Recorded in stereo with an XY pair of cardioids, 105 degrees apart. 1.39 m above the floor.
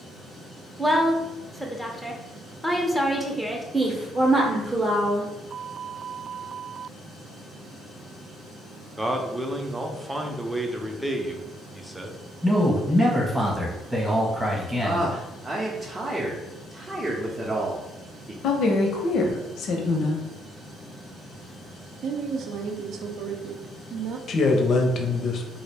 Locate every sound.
0.8 s a woman speaking: straight ahead, 0.5 m
3.7 s a woman speaking: 25° right, 0.7 m
9.0 s a man speaking: 10° right, 0.5 m
12.4 s a man speaking: 15° right, 1.0 m
14.8 s a man speaking: 25° right, 0.6 m
18.4 s a woman speaking: 65° left, 0.6 m
22.0 s a woman speaking: 70° right, 0.5 m
24.3 s a man speaking: 50° left, 0.5 m